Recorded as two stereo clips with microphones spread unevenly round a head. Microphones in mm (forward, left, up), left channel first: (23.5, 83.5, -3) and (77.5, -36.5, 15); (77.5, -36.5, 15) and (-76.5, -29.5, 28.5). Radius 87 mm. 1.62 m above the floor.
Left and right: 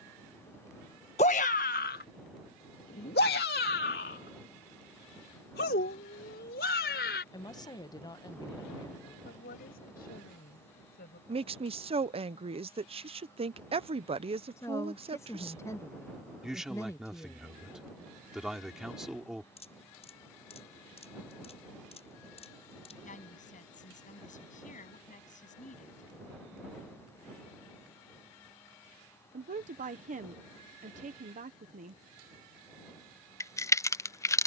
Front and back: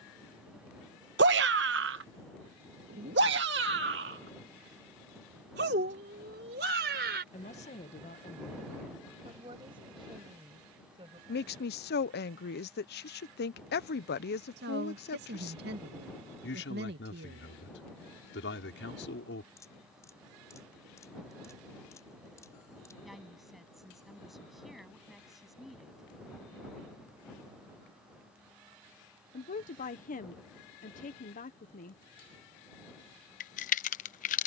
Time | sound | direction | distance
1.2 | a shout | 170° left | ?
7.3 | a woman speaking | 55° left | ?
9.2 | a woman speaking | 115° left | ?
11.3 | a woman speaking | 20° right | ?
14.6 | a woman speaking | 170° right | ?
16.4 | a man speaking | 20° left | ?
19.6 | dripping | 75° left | ?
23.0 | a woman speaking | 90° left | ?
29.3 | a woman speaking | 40° right | ?
33.4 | a crack | 45° left | ?